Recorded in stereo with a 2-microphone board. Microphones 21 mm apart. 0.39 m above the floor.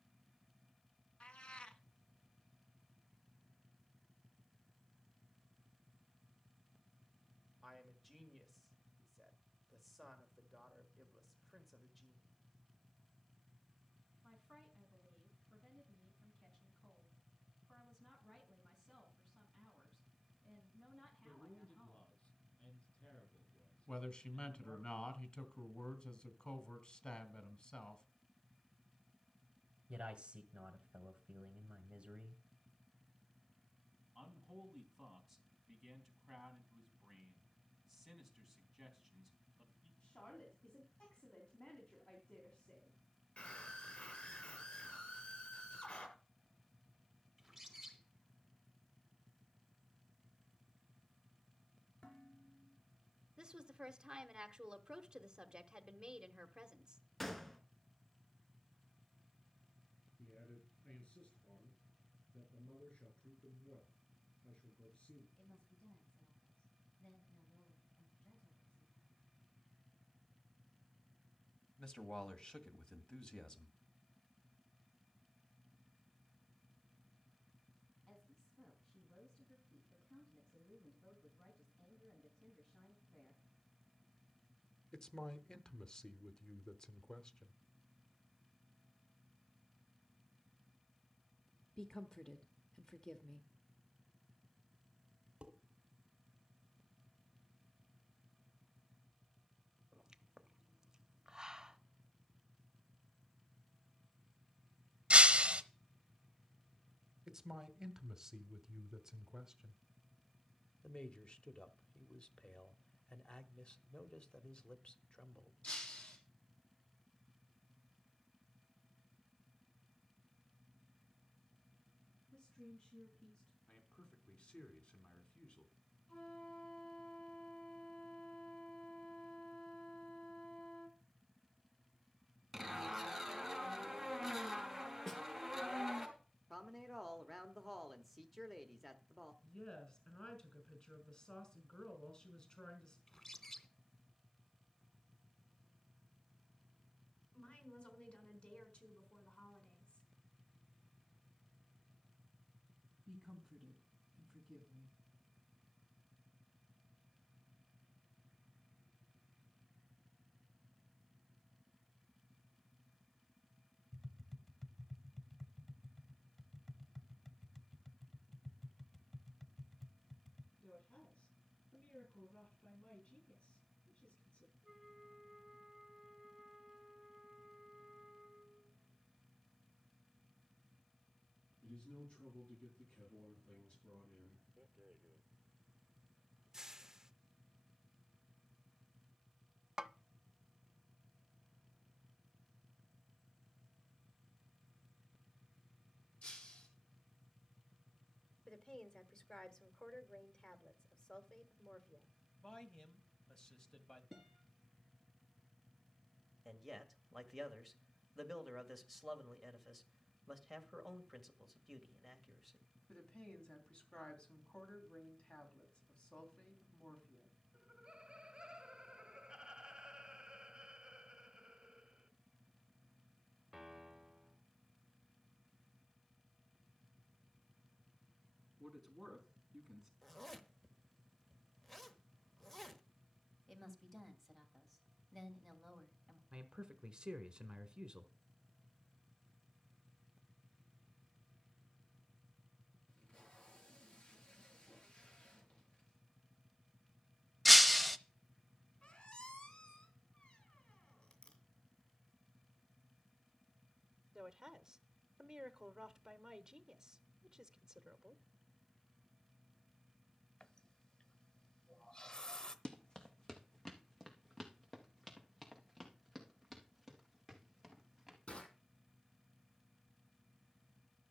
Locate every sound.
1.2 s a cat meowing: 65° left (ahead or behind), 1.0 m
7.6 s a man speaking: centre (ahead or behind), 1.6 m
14.2 s a woman speaking: 25° left (ahead or behind), 4.5 m
21.2 s a man speaking: 60° left (ahead or behind), 5.5 m
23.9 s a man speaking: 45° left (ahead or behind), 2.0 m
29.9 s a man speaking: 50° right (ahead or behind), 1.7 m
34.1 s a man speaking: centre (ahead or behind), 3.5 m
40.0 s a woman speaking: 70° left (ahead or behind), 3 m
43.4 s a scream: 80° left, 7.5 m
47.4 s a bird: 5° right (ahead or behind), 5 m
52.0 s dishes clattering: 80° left, 4 m
53.4 s a woman speaking: 40° right (ahead or behind), 1.2 m
57.2 s a gunshot: 10° left (ahead or behind), 1.4 m
60.2 s a man speaking: 60° left (ahead or behind), 5.5 m
65.3 s a woman speaking: 80° left, 9.5 m
71.8 s a man speaking: 45° left (ahead or behind), 1.9 m
78.1 s a woman speaking: 45° left (ahead or behind), 4 m
84.9 s a man speaking: 30° left (ahead or behind), 1.0 m
91.8 s a woman speaking: 30° left (ahead or behind), 0.9 m
95.4 s dishes clattering: 55° right (ahead or behind), 1.6 m
99.9 s a pop: 30° right (ahead or behind), 0.8 m
105.1 s breaking glass: 65° right (ahead or behind), 0.9 m
107.3 s a man speaking: 25° right (ahead or behind), 1.3 m
110.8 s a man speaking: 50° left (ahead or behind), 1.2 m
115.6 s breaking glass: 80° left, 3.5 m
122.3 s a woman speaking: 60° left (ahead or behind), 4.5 m
123.7 s a man speaking: 75° left (ahead or behind), 3 m
126.1 s a flute: 60° left (ahead or behind), 2.5 m
132.5 s a zipper: 5° right (ahead or behind), 5 m
135.1 s a snare drum: 25° left (ahead or behind), 2.0 m
136.5 s a woman speaking: centre (ahead or behind), 1.0 m
139.4 s a woman speaking: 45° left (ahead or behind), 2 m
143.1 s a bird: 25° left (ahead or behind), 1.1 m
147.3 s a woman speaking: 75° left (ahead or behind), 4 m
153.1 s a woman speaking: 5° right (ahead or behind), 3.5 m
163.9 s tapping: 10° left (ahead or behind), 0.6 m
170.6 s a woman speaking: 70° left (ahead or behind), 7.5 m
174.6 s a flute: centre (ahead or behind), 6 m
181.6 s a man speaking: 70° left (ahead or behind), 7 m
184.6 s a rattle: 30° right (ahead or behind), 0.8 m
189.8 s a snare drum: 30° right (ahead or behind), 0.6 m
196.2 s breaking glass: 85° left, 3.5 m
198.5 s a woman speaking: 45° left (ahead or behind), 1.5 m
202.4 s a man speaking: 40° left (ahead or behind), 1.8 m
204.1 s a guitar: centre (ahead or behind), 4 m
206.4 s a man speaking: 5° left (ahead or behind), 1.7 m
212.9 s a woman speaking: 60° left (ahead or behind), 3 m
217.5 s laughter: 35° right (ahead or behind), 1.4 m
223.5 s a piano: 15° right (ahead or behind), 1.6 m
228.6 s a man speaking: 5° left (ahead or behind), 4.5 m
230.0 s a zipper: 15° left (ahead or behind), 1.4 m
233.5 s a woman speaking: 5° left (ahead or behind), 2.5 m
236.3 s a man speaking: 45° right (ahead or behind), 1.3 m
242.9 s tape being pulled: 65° left (ahead or behind), 5 m
247.4 s breaking glass: centre (ahead or behind), 0.7 m
248.8 s a squeak: 70° left (ahead or behind), 3 m
254.2 s a woman speaking: 30° right (ahead or behind), 0.9 m
260.4 s a running tap: 45° left (ahead or behind), 1.0 m
262.6 s running footsteps: 55° left (ahead or behind), 1.6 m; by 268.2 s centre (ahead or behind), 6 m
268.3 s crushing: 70° left (ahead or behind), 7 m